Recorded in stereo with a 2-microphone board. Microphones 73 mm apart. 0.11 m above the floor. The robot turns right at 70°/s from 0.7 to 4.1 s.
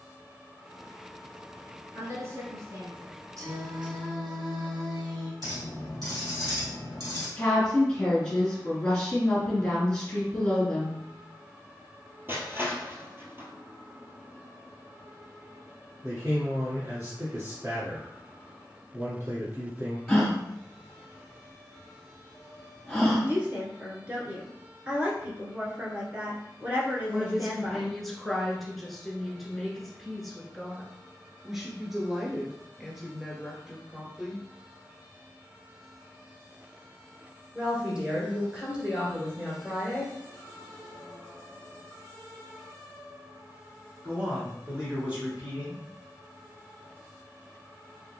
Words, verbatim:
Under the Cabs and carriages were rushing up and down the street below them. They came on as thick as spatter. One played a few things. You stand firm, don't you? I like people who are firm like that, whatever it is One they stand by. One of his companions cried to Justinian to make his peace with God. We should be delighted, answered Ned Rector promptly. Ralphie dear, you will come to the opera with me on Friday? Go on, the leader was repeating.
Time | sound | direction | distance
1.9 | a woman speaking | 140° right | 1.9 m
3.4 | singing | 130° right | 1.6 m
5.4 | a clink | 55° right (ahead or behind) | 2.0 m
7.4 | a woman speaking | 10° left (ahead or behind) | 1.7 m
12.3 | crushing | 30° right (ahead or behind) | 0.8 m
16.0 | a man speaking | 40° right (ahead or behind) | 1.8 m
20.1 | a gasp | centre (ahead or behind) | 2 m
23.1 | a woman speaking | 20° right (ahead or behind) | 1.4 m
27.1 | a woman speaking | centre (ahead or behind) | 1.1 m
31.4 | a woman speaking | 5° right (ahead or behind) | 1.4 m
37.5 | a woman speaking | 15° right (ahead or behind) | 1.8 m
44.0 | a man speaking | 20° right (ahead or behind) | 1.6 m